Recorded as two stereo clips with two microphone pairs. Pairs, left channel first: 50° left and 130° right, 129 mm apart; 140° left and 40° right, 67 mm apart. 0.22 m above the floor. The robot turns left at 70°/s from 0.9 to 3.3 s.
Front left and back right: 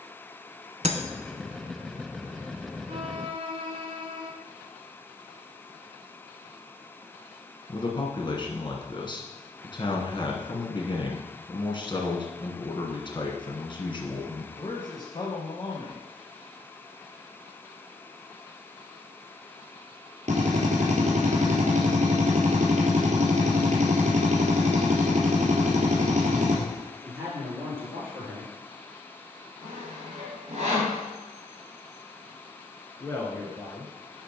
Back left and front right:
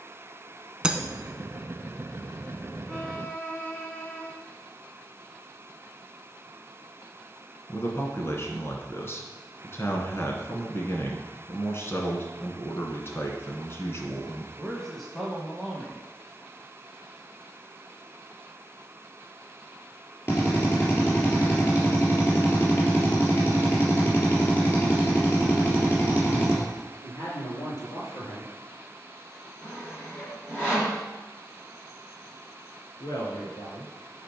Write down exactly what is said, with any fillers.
With a population like this, the town had, from the beginning, a more settled and orderly type than was usual in... Where's this fellow Maloney? He had no one to watch for him. Well, he replied,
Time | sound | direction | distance
0.8 | breaking glass | 115° right | 0.9 m
2.9 | a violin | 135° right | 2 m
7.7 | a man speaking | 95° left | 1.9 m
14.6 | a man speaking | 60° left | 1.2 m
20.3 | a drill | 160° right | 3.5 m
27.0 | a woman speaking | 155° left | 4 m
29.6 | sawing | 160° right | 4 m
33.0 | a man speaking | 120° left | 3 m